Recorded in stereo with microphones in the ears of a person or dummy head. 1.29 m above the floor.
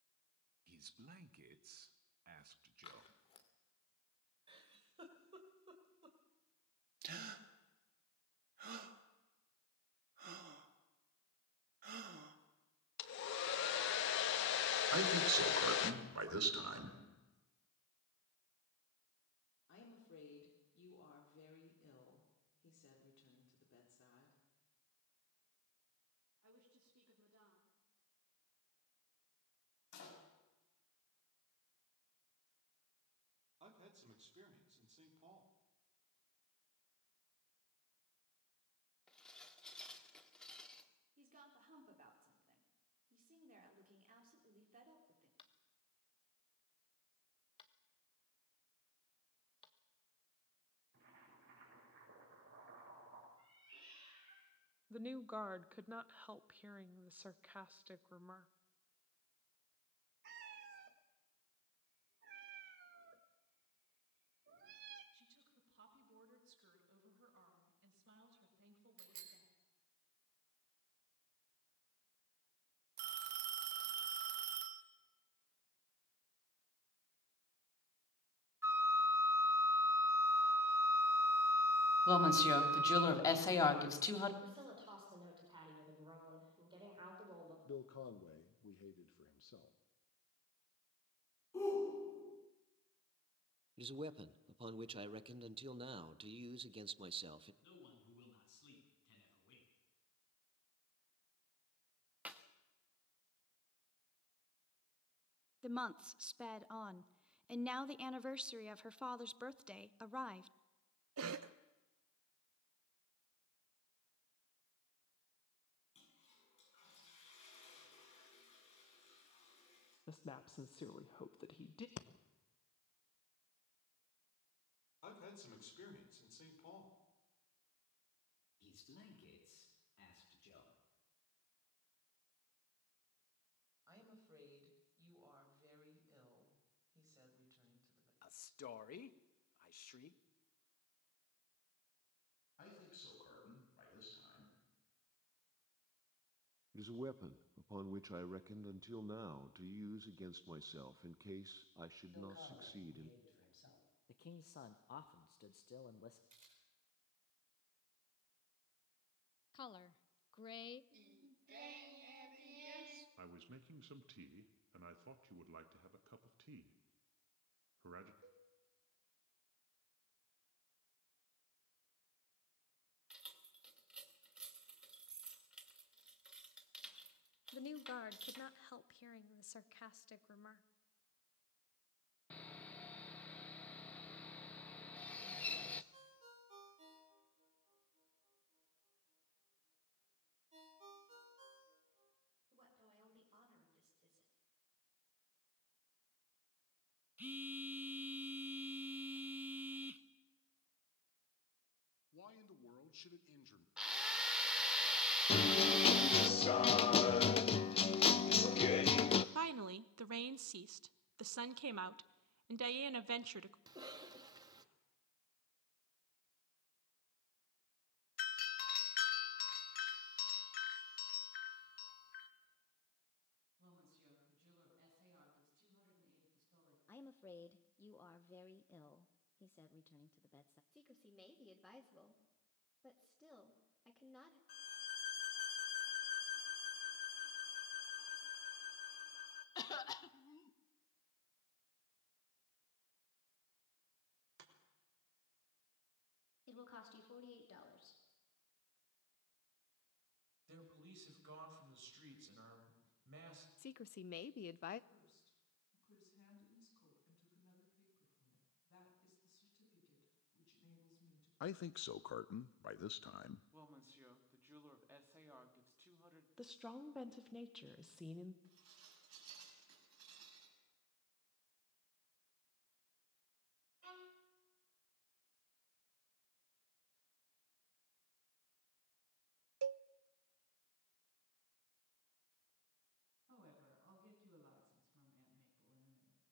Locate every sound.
0.7 s a man speaking: 50° right (ahead or behind), 1.2 m
2.8 s scissors: 30° left (ahead or behind), 2.5 m
4.5 s a giggle: 30° right (ahead or behind), 2 m
7.0 s a gasp: 50° right (ahead or behind), 1.9 m
13.0 s a hair dryer: 65° left (ahead or behind), 2.5 m
14.9 s a man speaking: 90° right, 4 m
19.7 s a woman speaking: 60° left (ahead or behind), 4.5 m
26.4 s a woman speaking: 75° right (ahead or behind), 3 m
29.9 s a door slam: 65° left (ahead or behind), 7 m
33.6 s a man speaking: 35° right (ahead or behind), 3.5 m
39.1 s dishes clattering: 5° left (ahead or behind), 2 m
41.2 s a woman speaking: 40° right (ahead or behind), 4 m
45.4 s tapping: 30° left (ahead or behind), 1.2 m
50.9 s boiling: 55° right (ahead or behind), 7.5 m
53.4 s a cat meowing: 25° right (ahead or behind), 8 m
54.9 s a woman speaking: 5° right (ahead or behind), 0.8 m
60.2 s a cat meowing: 45° right (ahead or behind), 1.1 m
65.1 s a woman speaking: 60° right (ahead or behind), 6 m
69.0 s a bicycle bell: 85° right, 4 m
73.0 s a phone ringing: 55° right (ahead or behind), 1.3 m
78.6 s a flute: 15° right (ahead or behind), 1.3 m
82.1 s a woman speaking: 20° left (ahead or behind), 3 m
84.4 s a woman speaking: 25° right (ahead or behind), 4.5 m
87.7 s a man speaking: 75° left (ahead or behind), 1.5 m
91.5 s a shout: 15° left (ahead or behind), 3.5 m
93.8 s a man speaking: 25° right (ahead or behind), 0.8 m
97.6 s a man speaking: 70° left (ahead or behind), 10 m
102.2 s a clap: 5° right (ahead or behind), 1.4 m
105.6 s a woman speaking: 5° right (ahead or behind), 0.6 m
111.2 s a cough: 75° right (ahead or behind), 0.7 m
116.0 s a toilet flushing: 35° left (ahead or behind), 8 m
120.1 s a woman speaking: 30° left (ahead or behind), 1.0 m
122.0 s breathing: 75° left (ahead or behind), 1.0 m
125.0 s a man speaking: 50° left (ahead or behind), 5.5 m
128.6 s a man speaking: 55° left (ahead or behind), 4 m
133.9 s a woman speaking: 15° right (ahead or behind), 6 m
138.2 s a man speaking: 50° left (ahead or behind), 1.2 m
142.6 s a man speaking: 45° left (ahead or behind), 7 m
146.7 s a man speaking: 15° right (ahead or behind), 0.6 m
152.1 s a man speaking: 85° left, 10 m
154.1 s a man speaking: 50° left (ahead or behind), 1.2 m
156.3 s a camera shutter: 40° right (ahead or behind), 5 m
159.5 s a woman speaking: 25° left (ahead or behind), 0.7 m
160.9 s singing: 50° right (ahead or behind), 2 m
163.2 s a man speaking: 70° right (ahead or behind), 1.1 m
168.2 s a cowbell: 50° right (ahead or behind), 3 m
173.1 s keys jangling: 5° right (ahead or behind), 2.5 m
177.5 s a woman speaking: 70° left (ahead or behind), 1.0 m
182.3 s sawing: 10° left (ahead or behind), 0.9 m
185.9 s a ringtone: 35° right (ahead or behind), 2.5 m
192.5 s a woman speaking: 30° right (ahead or behind), 6.5 m
197.2 s a phone buzzing: 10° right (ahead or behind), 0.7 m
202.1 s a man speaking: 75° left (ahead or behind), 1.9 m
203.8 s a drill: 5° right (ahead or behind), 1.7 m
205.3 s a guitar: 30° left (ahead or behind), 0.7 m
209.3 s a woman speaking: 90° right, 0.8 m
213.7 s a cough: 20° right (ahead or behind), 1.7 m
218.2 s a doorbell: 50° left (ahead or behind), 2 m
223.6 s a woman speaking: 45° right (ahead or behind), 9 m
226.9 s a woman speaking: 15° left (ahead or behind), 0.9 m
230.7 s a woman speaking: centre (ahead or behind), 2.5 m
234.5 s a violin: 50° left (ahead or behind), 1.7 m
239.6 s a cough: 20° left (ahead or behind), 1.2 m
244.4 s chopping: 60° right (ahead or behind), 3.5 m
246.5 s a woman speaking: 85° left, 3 m
250.5 s a man speaking: 65° right (ahead or behind), 6 m
253.6 s a woman speaking: 50° left (ahead or behind), 0.8 m
254.9 s a woman speaking: 60° left (ahead or behind), 9.5 m
261.4 s a man speaking: 65° left (ahead or behind), 0.5 m
263.5 s a woman speaking: 10° right (ahead or behind), 2.5 m
266.4 s a woman speaking: centre (ahead or behind), 1.3 m
268.4 s dishes clattering: 85° right, 6 m
273.8 s a violin: 45° right (ahead or behind), 7.5 m
279.6 s a cowbell: 80° right, 0.5 m
283.3 s a woman speaking: 55° right (ahead or behind), 8 m